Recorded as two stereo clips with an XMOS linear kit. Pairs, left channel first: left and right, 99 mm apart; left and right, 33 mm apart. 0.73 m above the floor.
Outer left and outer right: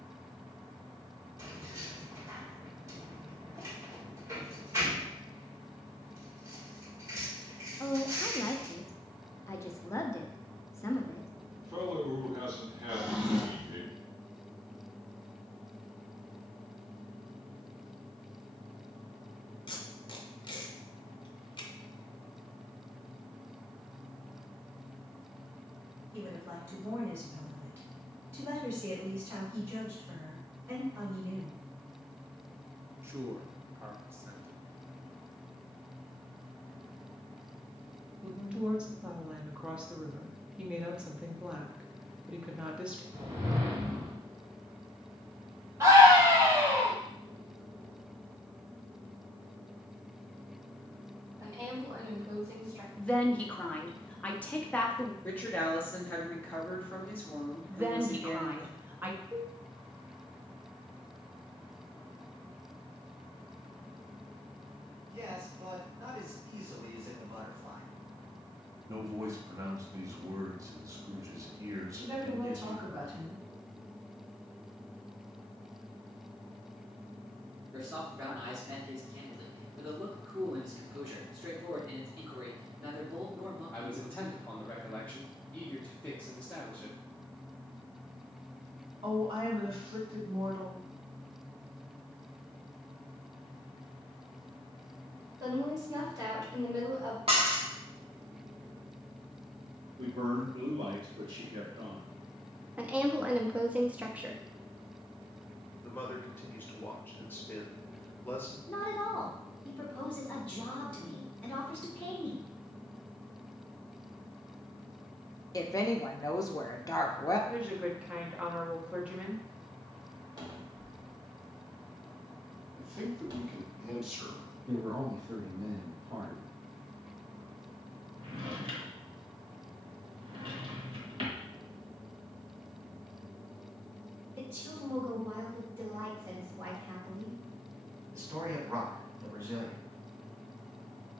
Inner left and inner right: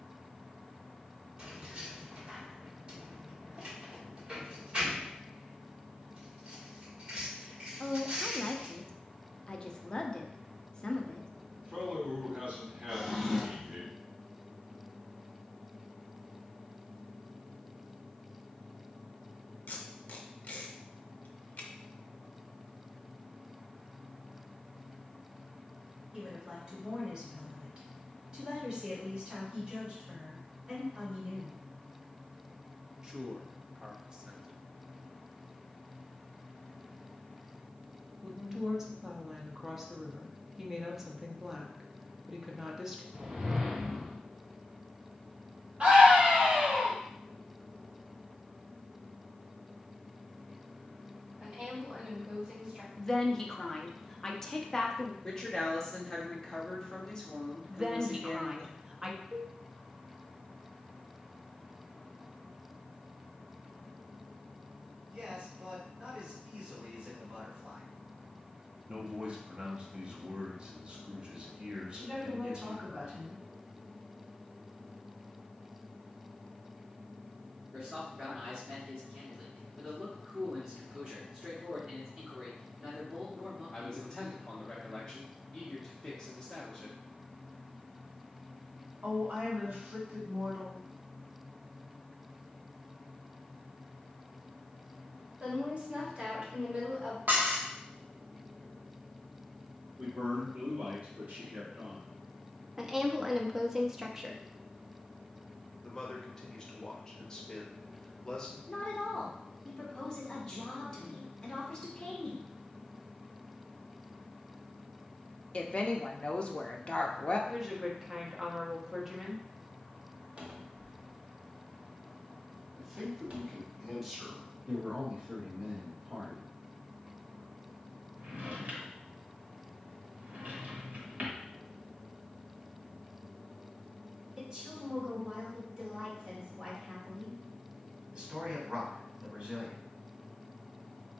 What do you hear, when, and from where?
1.4 s keys jangling: 30° right (ahead or behind), 1.5 m
7.8 s a woman speaking: 30° left (ahead or behind), 0.5 m
11.6 s a man speaking: 35° right (ahead or behind), 1.8 m
12.9 s a drawer: 10° right (ahead or behind), 0.7 m
19.7 s tape being pulled: 50° left (ahead or behind), 0.5 m
26.1 s a woman speaking: 25° right (ahead or behind), 2.0 m
33.0 s a man speaking: 25° right (ahead or behind), 0.5 m
38.2 s a woman speaking: 10° right (ahead or behind), 0.7 m
43.1 s a whoosh: 20° right (ahead or behind), 2.0 m
45.8 s a scream: 30° right (ahead or behind), 1.8 m
51.4 s a woman speaking: 25° right (ahead or behind), 2.0 m
53.0 s a woman speaking: 15° left (ahead or behind), 0.6 m
55.2 s a woman speaking: 20° left (ahead or behind), 1.0 m
57.7 s a woman speaking: 20° right (ahead or behind), 0.5 m
59.3 s a cowbell: 35° right (ahead or behind), 0.6 m
65.1 s a man speaking: 25° right (ahead or behind), 1.8 m
68.9 s a man speaking: 30° right (ahead or behind), 0.8 m
71.9 s a woman speaking: 20° right (ahead or behind), 2.0 m
77.7 s a man speaking: 20° right (ahead or behind), 1.7 m
83.7 s a man speaking: 15° left (ahead or behind), 0.8 m
89.0 s a woman speaking: 60° right (ahead or behind), 1.9 m
95.4 s a woman speaking: 35° right (ahead or behind), 1.6 m
97.3 s dishes clattering: 75° right (ahead or behind), 0.8 m
100.0 s a man speaking: 60° right (ahead or behind), 1.2 m
102.8 s a woman speaking: 15° right (ahead or behind), 0.5 m
105.8 s a man speaking: 20° left (ahead or behind), 0.8 m
108.7 s a woman speaking: 20° left (ahead or behind), 0.7 m
115.5 s a woman speaking: 35° left (ahead or behind), 0.5 m
117.5 s a woman speaking: 10° right (ahead or behind), 0.8 m
120.4 s a cupboard door: 45° right (ahead or behind), 0.7 m
122.8 s a man speaking: 5° right (ahead or behind), 0.7 m
124.7 s a man speaking: 40° right (ahead or behind), 1.1 m
128.2 s a drawer: 60° right (ahead or behind), 0.9 m
134.4 s a woman speaking: 20° right (ahead or behind), 1.7 m
138.1 s a man speaking: 30° right (ahead or behind), 1.9 m